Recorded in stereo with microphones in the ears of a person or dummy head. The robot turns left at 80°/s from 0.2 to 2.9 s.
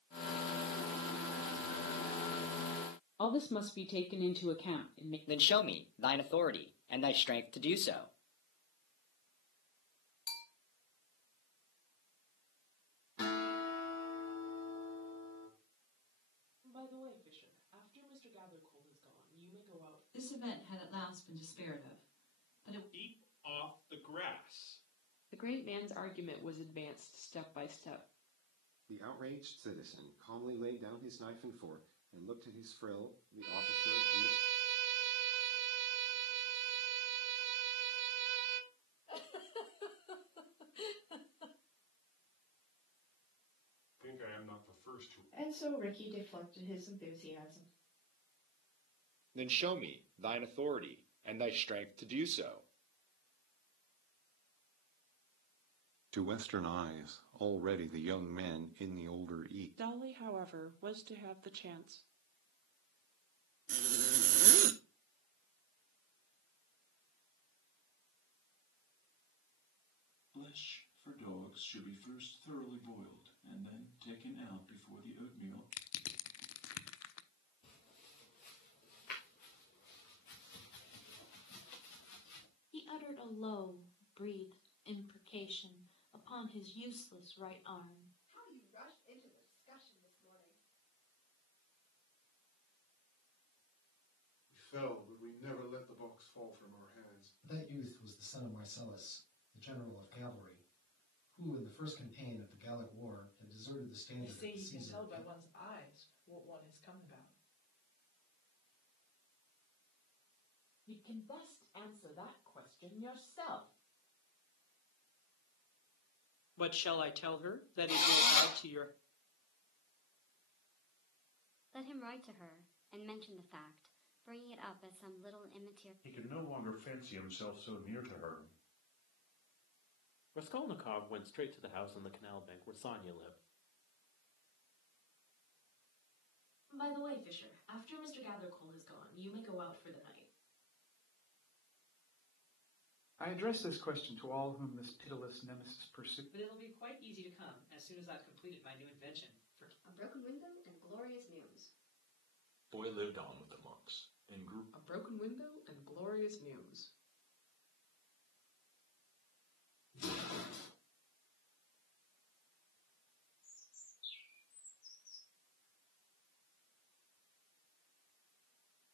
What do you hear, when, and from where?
3.2 s a woman speaking: 30° left (ahead or behind), 0.8 m
5.3 s a man speaking: 55° left (ahead or behind), 0.8 m
10.3 s a bell: 25° left (ahead or behind), 1.5 m
13.2 s a guitar: 55° left (ahead or behind), 7 m
16.6 s a woman speaking: 30° right (ahead or behind), 2.5 m
20.1 s a woman speaking: 75° left (ahead or behind), 6.5 m
22.9 s a man speaking: 45° left (ahead or behind), 2 m
25.3 s a woman speaking: 45° left (ahead or behind), 0.7 m
28.9 s a man speaking: 75° right (ahead or behind), 0.9 m
33.4 s a violin: 60° right (ahead or behind), 1.0 m
39.1 s a giggle: 25° left (ahead or behind), 1.0 m
44.0 s a man speaking: 80° left, 8 m
45.3 s a woman speaking: 20° left (ahead or behind), 4.5 m
49.4 s a man speaking: 35° right (ahead or behind), 0.8 m
56.1 s a man speaking: 65° right (ahead or behind), 0.6 m
59.8 s a woman speaking: 55° right (ahead or behind), 0.6 m
63.7 s a zipper: 45° right (ahead or behind), 0.6 m
70.3 s a man speaking: 35° left (ahead or behind), 8 m
75.7 s crushing: 75° left (ahead or behind), 0.7 m
77.6 s footsteps: 35° left (ahead or behind), 4.5 m; by 82.5 s 70° left (ahead or behind), 8 m
82.7 s a woman speaking: 35° left (ahead or behind), 1.6 m
88.3 s a woman speaking: 35° left (ahead or behind), 7.5 m
94.5 s a man speaking: 80° left, 7.5 m
97.4 s a man speaking: 60° left (ahead or behind), 7.5 m
104.2 s a woman speaking: 55° left (ahead or behind), 5.5 m
110.9 s a woman speaking: 25° left (ahead or behind), 1.9 m
116.6 s a woman speaking: 80° left, 1.1 m
117.9 s a drill: 40° left (ahead or behind), 6 m
121.7 s a woman speaking: centre (ahead or behind), 1.1 m
126.0 s a man speaking: 50° left (ahead or behind), 1.7 m
130.3 s a man speaking: 45° left (ahead or behind), 0.5 m
136.7 s a woman speaking: 85° left, 5 m
143.2 s a man speaking: 15° left (ahead or behind), 1.8 m
146.3 s a man speaking: 50° left (ahead or behind), 5 m
149.8 s a woman speaking: 65° left (ahead or behind), 7.5 m
152.7 s a man speaking: 20° right (ahead or behind), 1.8 m
154.7 s a woman speaking: 75° left (ahead or behind), 2.0 m
159.9 s an explosion: 85° left, 4.5 m
163.4 s a bird: 45° left (ahead or behind), 6.5 m